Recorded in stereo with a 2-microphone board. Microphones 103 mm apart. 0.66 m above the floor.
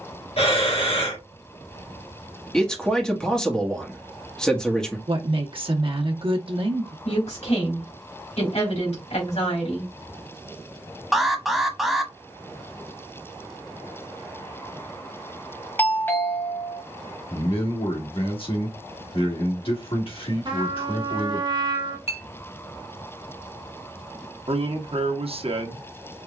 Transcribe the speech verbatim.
It's quite a possible one, said Sir Richmond. What makes a man a good linguist? Mewks came, in evident anxiety. Men were advancing, their indifferent feet were trampling up. Her little prayer was said.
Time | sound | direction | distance
0.4 | breathing | 65° left (ahead or behind) | 3 m
2.5 | a man speaking | 5° left (ahead or behind) | 1.3 m
5.1 | a woman speaking | 55° right (ahead or behind) | 1.1 m
7.0 | a woman speaking | 75° left (ahead or behind) | 3 m
11.1 | an alarm | 5° right (ahead or behind) | 1.0 m
15.8 | a doorbell | 20° left (ahead or behind) | 1.5 m
17.3 | a man speaking | 55° left (ahead or behind) | 1.8 m
20.4 | a trumpet | 45° right (ahead or behind) | 1.7 m
22.1 | a clink | 65° left (ahead or behind) | 1.5 m
24.5 | a man speaking | 60° right (ahead or behind) | 1.0 m